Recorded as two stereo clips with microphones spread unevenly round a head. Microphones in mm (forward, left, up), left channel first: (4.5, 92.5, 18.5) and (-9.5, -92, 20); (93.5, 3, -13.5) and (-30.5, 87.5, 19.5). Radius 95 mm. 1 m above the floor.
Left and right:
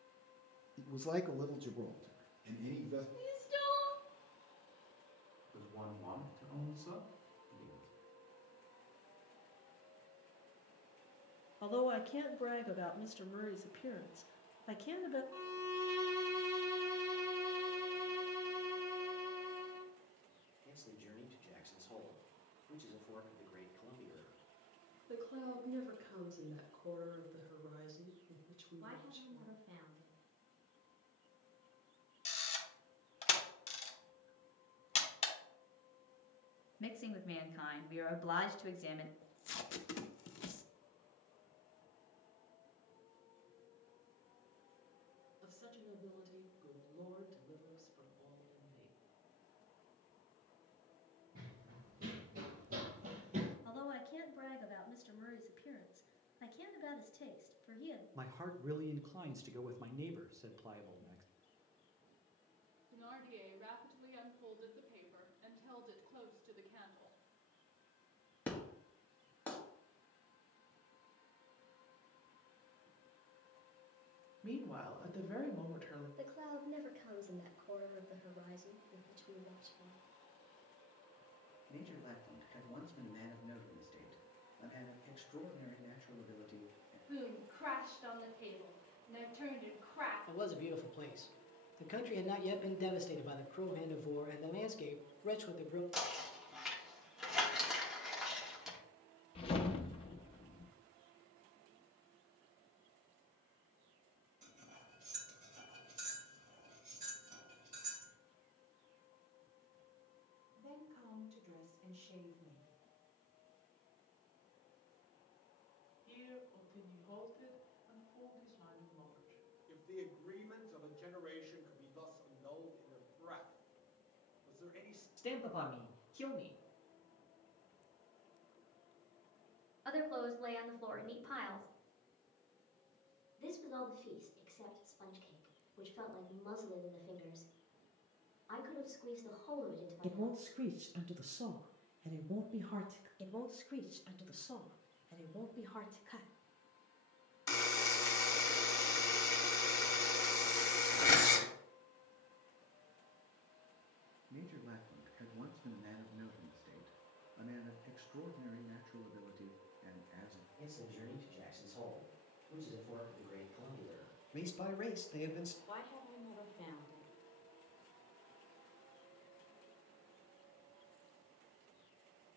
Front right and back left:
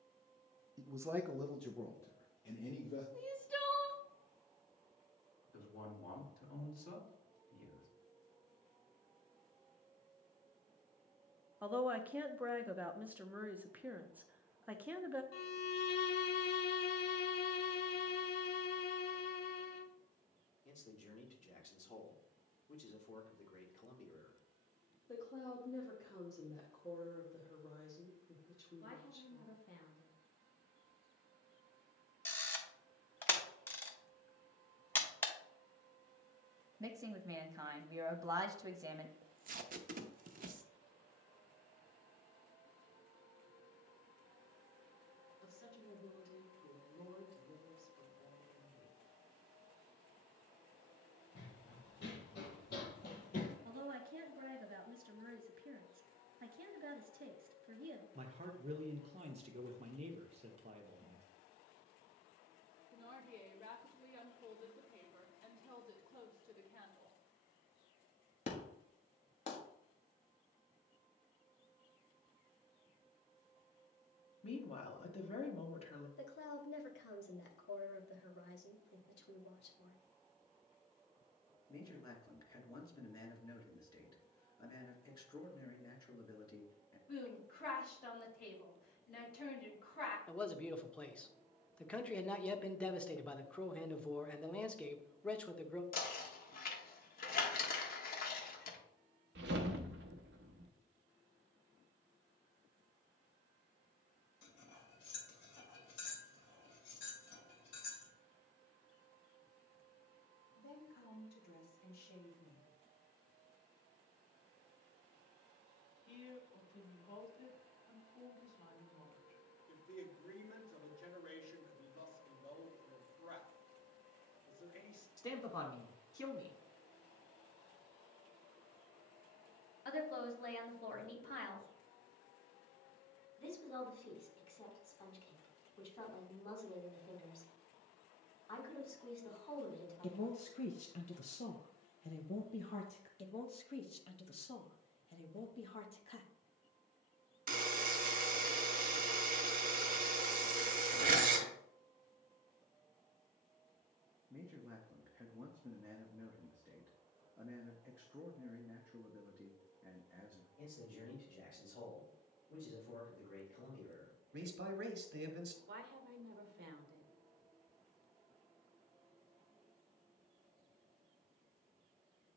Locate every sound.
0.8 s a man speaking: 95° left, 0.6 m; by 3.0 s 85° right, 1.3 m
3.1 s crying: 60° left, 0.9 m
5.5 s a man speaking: 15° right, 4 m
11.6 s a woman speaking: 55° left, 0.7 m
15.3 s a violin: 25° right, 0.6 m
20.6 s a man speaking: 5° left, 2 m
25.1 s a woman speaking: 100° right, 1.5 m
28.8 s a woman speaking: 70° right, 1.2 m
32.2 s a camera shutter: 35° left, 1.1 m
36.8 s a woman speaking: 75° left, 1.0 m
39.2 s tape being pulled: 115° left, 0.7 m
45.4 s a woman speaking: 35° right, 3 m
51.4 s running footsteps: 50° right, 2.5 m; by 53.5 s 65° right, 1.2 m
53.6 s a woman speaking: 115° left, 1.1 m
58.1 s a man speaking: 160° right, 0.9 m
62.9 s a woman speaking: 75° right, 2.0 m
68.5 s an explosion: 5° left, 1.4 m
74.4 s a woman speaking: straight ahead, 1.8 m
76.2 s a woman speaking: 45° right, 1.5 m
81.7 s a man speaking: 25° left, 2.5 m
87.1 s a woman speaking: 15° right, 4 m
90.3 s a man speaking: 40° left, 1.0 m
95.9 s knocking: 5° right, 1.3 m
99.3 s a whoosh: 150° left, 0.7 m
104.4 s cutlery clinking: 45° right, 2.5 m
110.5 s a woman speaking: 35° right, 1.6 m
116.1 s a woman speaking: 15° left, 3.5 m
119.7 s a man speaking: straight ahead, 2.0 m
125.2 s a man speaking: 30° left, 2 m
129.8 s a woman speaking: 10° right, 2 m
133.4 s a woman speaking: 15° left, 3 m
140.0 s a woman speaking: 50° right, 0.6 m
143.2 s a woman speaking: 5° left, 1.3 m
147.5 s a buzzer: 160° left, 1.1 m
154.3 s a man speaking: 130° right, 0.7 m
160.6 s a man speaking: 15° right, 4 m
164.3 s a man speaking: 140° left, 1.2 m
165.7 s a woman speaking: 140° left, 1.1 m